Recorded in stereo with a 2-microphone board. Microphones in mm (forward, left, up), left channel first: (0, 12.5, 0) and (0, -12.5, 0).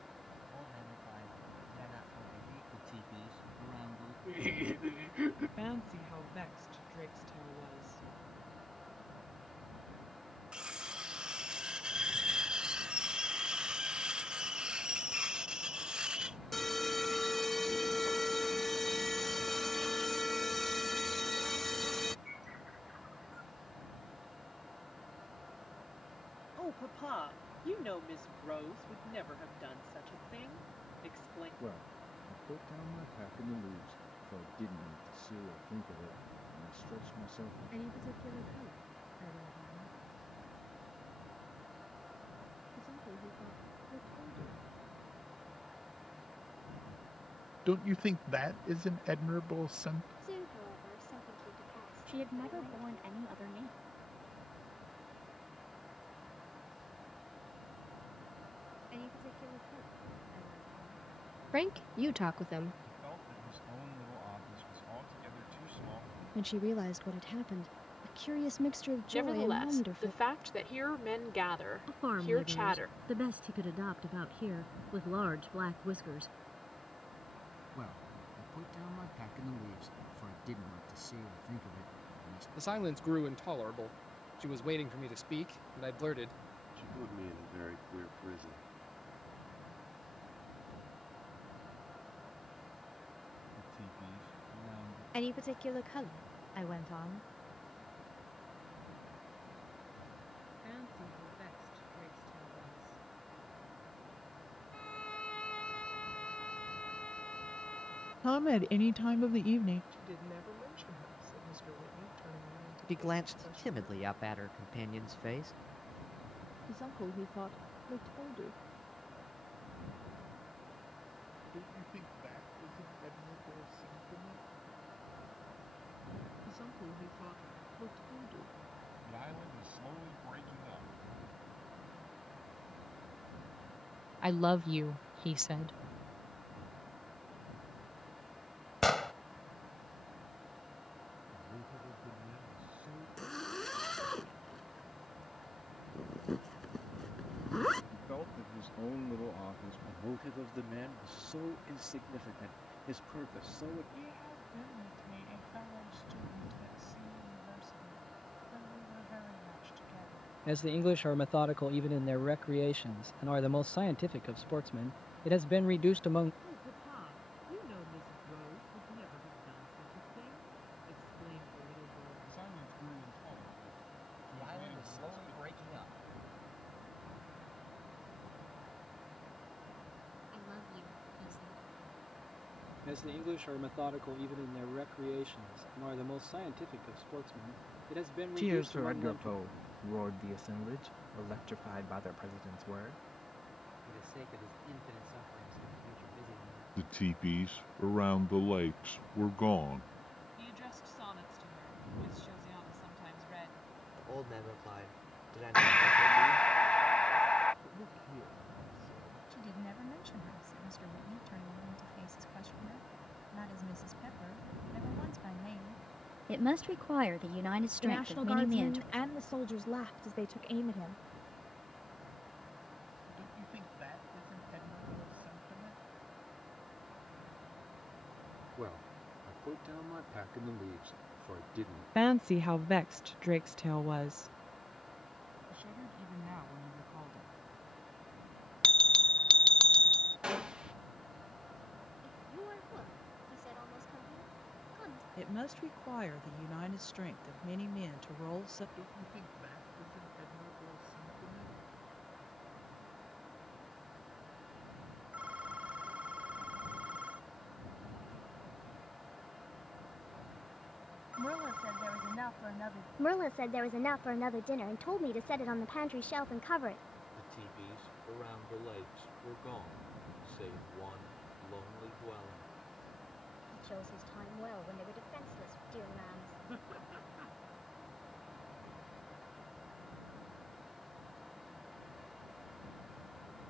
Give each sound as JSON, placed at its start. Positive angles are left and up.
{"t": 0.4, "sound": "a man speaking", "side_deg": -45}
{"t": 2.7, "sound": "a man speaking", "side_deg": -40}
{"t": 4.2, "sound": "laughter", "side_deg": -65}
{"t": 5.6, "sound": "a woman speaking", "side_deg": 5}
{"t": 10.5, "sound": "cutlery clinking", "side_deg": -35}
{"t": 16.5, "sound": "an alarm", "side_deg": 10}
{"t": 22.2, "sound": "a bird", "side_deg": -5}
{"t": 26.6, "sound": "a woman speaking", "side_deg": 40}
{"t": 31.6, "sound": "a man speaking", "side_deg": 45}
{"t": 37.7, "sound": "a woman speaking", "side_deg": 15}
{"t": 42.8, "sound": "a woman speaking", "side_deg": 20}
{"t": 47.7, "sound": "a man speaking", "side_deg": -40}
{"t": 50.2, "sound": "a woman speaking", "side_deg": 30}
{"t": 52.1, "sound": "a woman speaking", "side_deg": -65}
{"t": 58.9, "sound": "a woman speaking", "side_deg": -45}
{"t": 61.5, "sound": "a woman speaking", "side_deg": -35}
{"t": 62.9, "sound": "a man speaking", "side_deg": -65}
{"t": 66.3, "sound": "a woman speaking", "side_deg": 5}
{"t": 69.1, "sound": "a woman speaking", "side_deg": 25}
{"t": 71.9, "sound": "a woman speaking", "side_deg": -75}
{"t": 77.8, "sound": "a man speaking", "side_deg": -5}
{"t": 82.6, "sound": "a man speaking", "side_deg": 5}
{"t": 86.8, "sound": "a man speaking", "side_deg": -75}
{"t": 93.6, "sound": "a man speaking", "side_deg": -25}
{"t": 95.1, "sound": "a woman speaking", "side_deg": 40}
{"t": 100.6, "sound": "a woman speaking", "side_deg": -20}
{"t": 104.7, "sound": "a violin", "side_deg": 50}
{"t": 108.2, "sound": "a woman speaking", "side_deg": 45}
{"t": 109.9, "sound": "a woman speaking", "side_deg": -55}
{"t": 112.9, "sound": "a man speaking", "side_deg": 5}
{"t": 116.7, "sound": "a woman speaking", "side_deg": 25}
{"t": 121.5, "sound": "a man speaking", "side_deg": -30}
{"t": 126.5, "sound": "a woman speaking", "side_deg": -15}
{"t": 129.0, "sound": "a man speaking", "side_deg": -70}
{"t": 134.2, "sound": "a woman speaking", "side_deg": -30}
{"t": 138.8, "sound": "an explosion", "side_deg": 15}
{"t": 141.3, "sound": "a man speaking", "side_deg": -70}
{"t": 143.2, "sound": "a zipper", "side_deg": 15}
{"t": 147.9, "sound": "a man speaking", "side_deg": 75}
{"t": 149.9, "sound": "a man speaking", "side_deg": -30}
{"t": 153.9, "sound": "a woman speaking", "side_deg": -5}
{"t": 160.5, "sound": "a man speaking", "side_deg": 55}
{"t": 166.4, "sound": "a woman speaking", "side_deg": -20}
{"t": 172.2, "sound": "a man speaking", "side_deg": 70}
{"t": 174.3, "sound": "a man speaking", "side_deg": -45}
{"t": 180.3, "sound": "a woman speaking", "side_deg": -45}
{"t": 182.8, "sound": "a man speaking", "side_deg": -50}
{"t": 188.4, "sound": "a man speaking", "side_deg": -20}
{"t": 193.9, "sound": "a man speaking", "side_deg": -65}
{"t": 196.8, "sound": "a man speaking", "side_deg": 70}
{"t": 200.4, "sound": "a woman speaking", "side_deg": 5}
{"t": 204.0, "sound": "a man speaking", "side_deg": -15}
{"t": 205.5, "sound": "breathing", "side_deg": 55}
{"t": 207.6, "sound": "a man speaking", "side_deg": 0}
{"t": 209.3, "sound": "a woman speaking", "side_deg": 25}
{"t": 216.3, "sound": "a woman speaking", "side_deg": -60}
{"t": 217.8, "sound": "a woman speaking", "side_deg": 40}
{"t": 223.2, "sound": "a man speaking", "side_deg": -85}
{"t": 228.6, "sound": "a man speaking", "side_deg": -80}
{"t": 231.9, "sound": "a woman speaking", "side_deg": -25}
{"t": 235.5, "sound": "a woman speaking", "side_deg": -70}
{"t": 238.6, "sound": "a bell", "side_deg": 50}
{"t": 240.2, "sound": "a gunshot", "side_deg": -45}
{"t": 242.0, "sound": "a woman speaking", "side_deg": -20}
{"t": 245.2, "sound": "a woman speaking", "side_deg": 20}
{"t": 248.8, "sound": "a man speaking", "side_deg": -55}
{"t": 255.1, "sound": "a phone ringing", "side_deg": -75}
{"t": 261.2, "sound": "a woman speaking", "side_deg": 40}
{"t": 263.0, "sound": "a woman speaking", "side_deg": 85}
{"t": 267.2, "sound": "a man speaking", "side_deg": 60}
{"t": 273.5, "sound": "a woman speaking", "side_deg": 45}
{"t": 276.5, "sound": "laughter", "side_deg": -50}